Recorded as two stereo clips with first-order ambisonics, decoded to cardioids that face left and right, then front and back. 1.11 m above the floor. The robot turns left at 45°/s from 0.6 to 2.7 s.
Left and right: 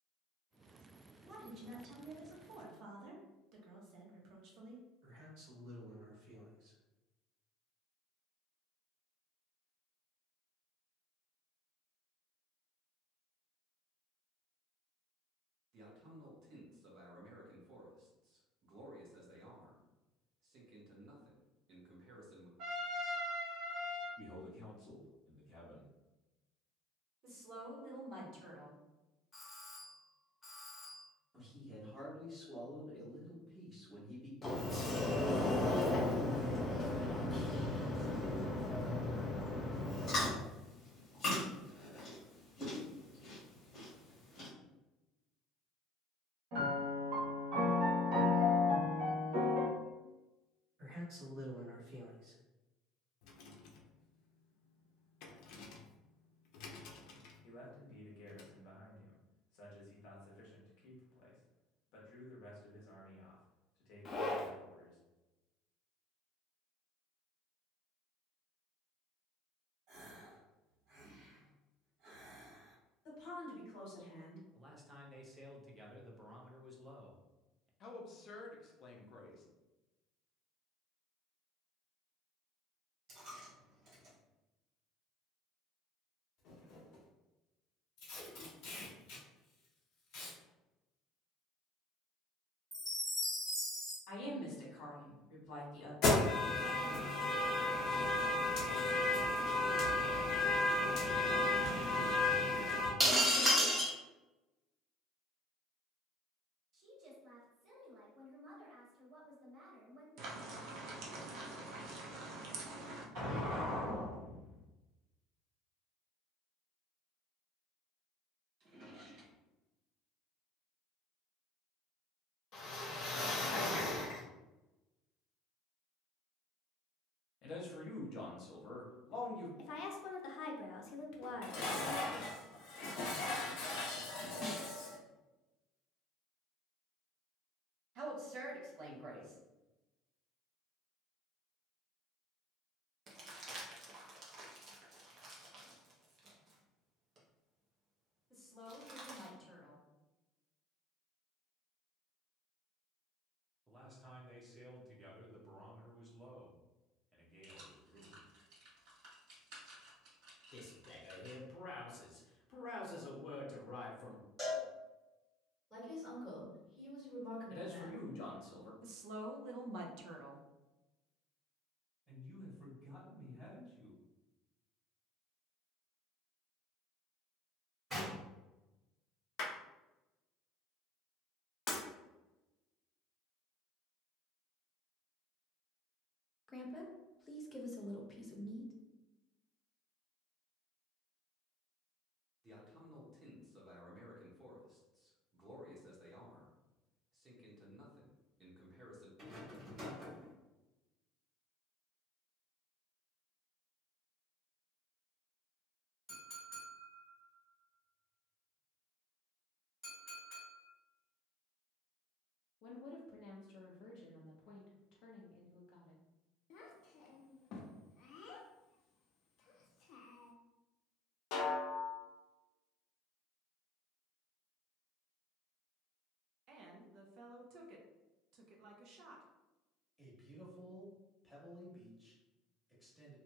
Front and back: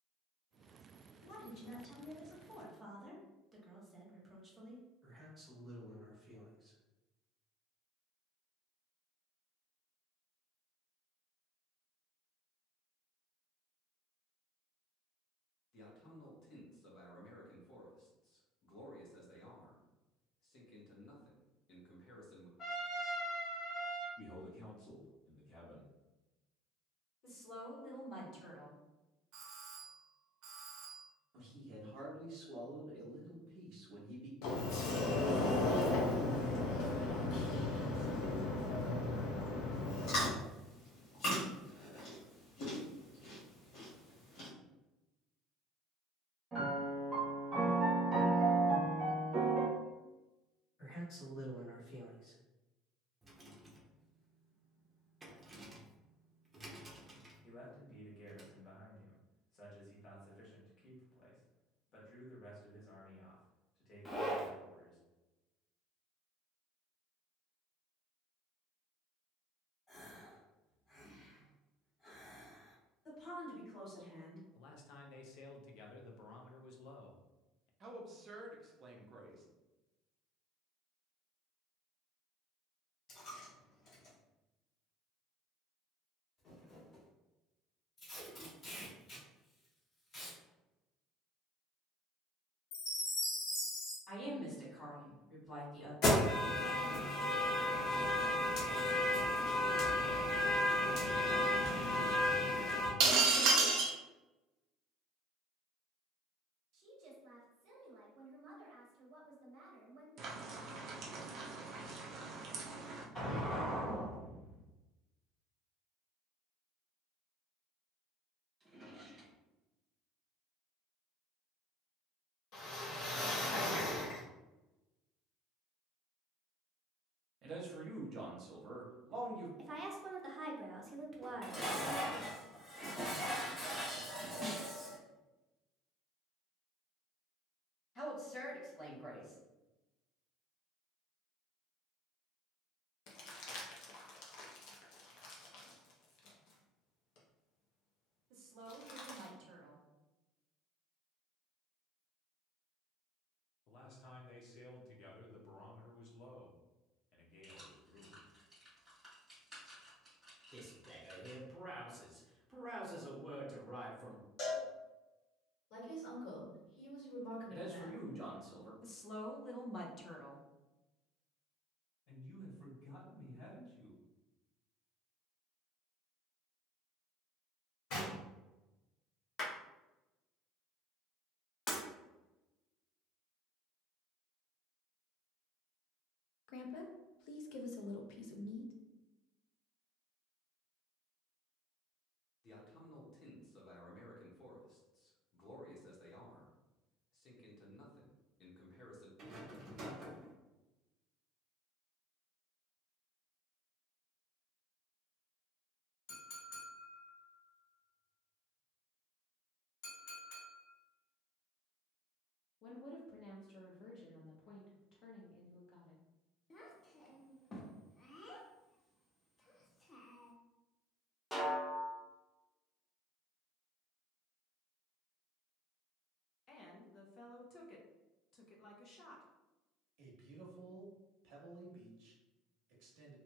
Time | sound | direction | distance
1.2 | a woman speaking | 30° right | 0.8 m
5.0 | a man speaking | 90° right | 1.4 m
15.7 | a man speaking | 45° right | 1.0 m
22.6 | a trumpet | 65° right | 1.2 m
24.2 | a man speaking | 40° left | 1.4 m
27.2 | a woman speaking | 50° right | 1.4 m
29.3 | a doorbell | 170° left | 0.8 m
31.3 | a man speaking | 160° right | 0.9 m
34.4 | a sliding door | 15° left | 0.5 m
40.1 | chewing | 25° left | 1.4 m
46.5 | a piano | 105° right | 1.2 m
50.8 | a man speaking | 45° right | 1.6 m
53.2 | a rattle | 100° left | 0.5 m
57.4 | a man speaking | 60° left | 1.0 m
64.0 | a zipper | 60° left | 0.5 m
69.9 | a gasp | 70° right | 1.8 m
73.0 | a woman speaking | 60° left | 1.5 m
74.5 | a man speaking | 15° right | 0.5 m
77.8 | a woman speaking | 130° left | 0.5 m
83.1 | a dropped coin | 45° right | 1.0 m
86.4 | crumpling | 55° left | 1.2 m
88.0 | tape being pulled | 60° left | 1.4 m
92.7 | a chime | 20° right | 1.8 m
94.1 | a woman speaking | 65° left | 1.4 m
96.0 | an alarm | 40° left | 1.2 m
103.0 | breaking glass | 165° right | 0.7 m
106.7 | a woman speaking | 145° right | 1.1 m
110.2 | frying | 125° right | 0.5 m
113.2 | an explosion | 65° right | 1.5 m
118.6 | a drawer | 100° right | 1.5 m
122.5 | a whoosh | 40° left | 0.9 m
127.4 | a man speaking | 130° left | 0.8 m
129.6 | a woman speaking | 110° left | 0.6 m
131.2 | dishes clattering | 80° left | 0.8 m
134.4 | a snare drum | 90° left | 0.9 m
137.9 | a woman speaking | 60° right | 0.9 m
143.1 | crumpling | 30° right | 0.7 m
148.3 | a woman speaking | 175° left | 1.0 m
153.7 | a man speaking | 15° right | 0.8 m
157.4 | keys jangling | 95° right | 1.6 m
160.5 | a man speaking | 85° left | 0.8 m
164.4 | a cowbell | 5° left | 1.5 m
165.7 | a woman speaking | 5° right | 1.8 m
167.5 | a man speaking | 100° left | 0.8 m
168.8 | a woman speaking | 65° right | 0.5 m
172.1 | a man speaking | 10° right | 2.0 m
177.9 | knocking | 15° right | 1.8 m
179.4 | a clap | 55° left | 0.9 m
181.7 | breaking glass | 45° left | 1.4 m
186.5 | a woman speaking | 10° left | 0.5 m
192.4 | a man speaking | 30° right | 0.8 m
199.2 | a rattle | 135° right | 1.0 m
206.1 | a clink | straight ahead | 1.9 m
212.6 | a woman speaking | 50° left | 0.5 m
216.5 | a child speaking | 65° left | 0.6 m
221.3 | a snare drum | 85° left | 0.7 m
226.5 | a woman speaking | 55° right | 0.5 m
230.0 | a man speaking | 175° right | 0.9 m